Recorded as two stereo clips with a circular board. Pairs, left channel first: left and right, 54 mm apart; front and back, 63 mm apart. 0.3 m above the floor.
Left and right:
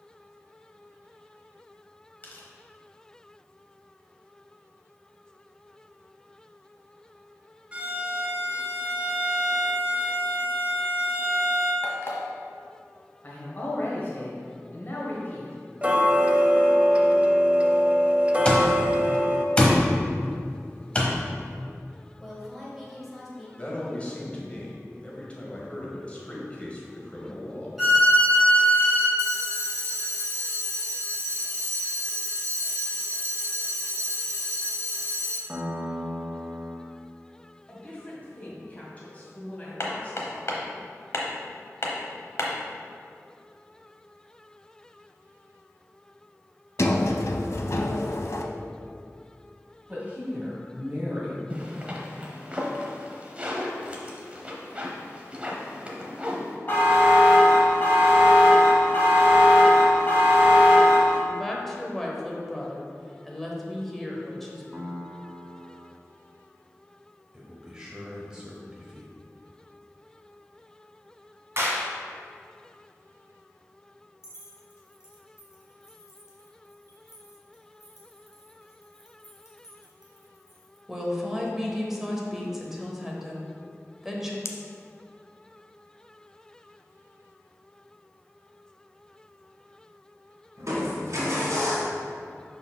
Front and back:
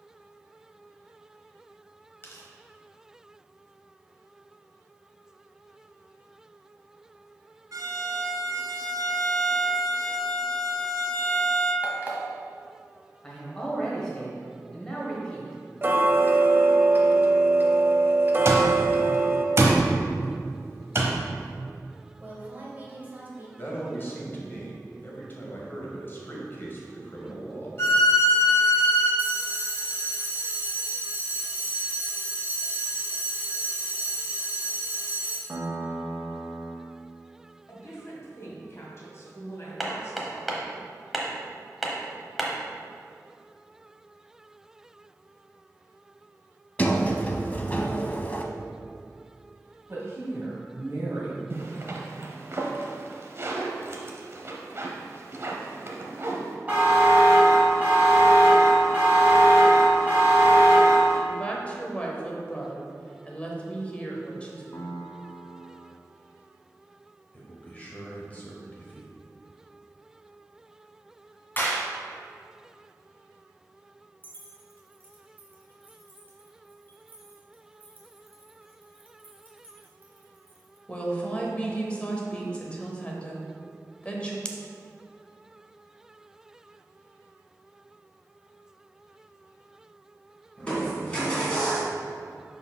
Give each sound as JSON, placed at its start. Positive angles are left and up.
{"t": 2.2, "sound": "tearing paper", "azimuth_deg": 45, "distance_m": 1.1}
{"t": 7.7, "sound": "a violin", "azimuth_deg": -155, "distance_m": 0.7}
{"t": 11.8, "sound": "an alarm clock", "azimuth_deg": 120, "distance_m": 1.2}
{"t": 13.2, "sound": "a man speaking", "azimuth_deg": 70, "distance_m": 1.0}
{"t": 15.8, "sound": "ticking", "azimuth_deg": -145, "distance_m": 0.5}
{"t": 18.4, "sound": "an alarm clock", "azimuth_deg": 155, "distance_m": 0.8}
{"t": 22.2, "sound": "a woman speaking", "azimuth_deg": 175, "distance_m": 1.4}
{"t": 23.6, "sound": "a man speaking", "azimuth_deg": 35, "distance_m": 1.3}
{"t": 27.8, "sound": "a violin", "azimuth_deg": -5, "distance_m": 1.6}
{"t": 29.2, "sound": "a bell", "azimuth_deg": -120, "distance_m": 0.8}
{"t": 35.5, "sound": "a piano", "azimuth_deg": -130, "distance_m": 0.9}
{"t": 37.7, "sound": "a woman speaking", "azimuth_deg": 30, "distance_m": 1.9}
{"t": 39.8, "sound": "hammering", "azimuth_deg": 90, "distance_m": 0.9}
{"t": 46.8, "sound": "a sliding door", "azimuth_deg": 65, "distance_m": 0.5}
{"t": 49.9, "sound": "a woman speaking", "azimuth_deg": -145, "distance_m": 1.8}
{"t": 51.5, "sound": "a zipper", "azimuth_deg": -150, "distance_m": 0.8}
{"t": 56.7, "sound": "a buzzer", "azimuth_deg": 120, "distance_m": 1.8}
{"t": 61.3, "sound": "a woman speaking", "azimuth_deg": 15, "distance_m": 0.8}
{"t": 64.7, "sound": "a piano", "azimuth_deg": -25, "distance_m": 0.7}
{"t": 67.3, "sound": "a man speaking", "azimuth_deg": -30, "distance_m": 1.0}
{"t": 71.6, "sound": "a clap", "azimuth_deg": -60, "distance_m": 1.6}
{"t": 74.2, "sound": "keys jangling", "azimuth_deg": 65, "distance_m": 1.7}
{"t": 80.9, "sound": "a woman speaking", "azimuth_deg": -20, "distance_m": 0.8}
{"t": 84.5, "sound": "a pop", "azimuth_deg": 75, "distance_m": 0.5}
{"t": 90.6, "sound": "crushing", "azimuth_deg": -75, "distance_m": 2.0}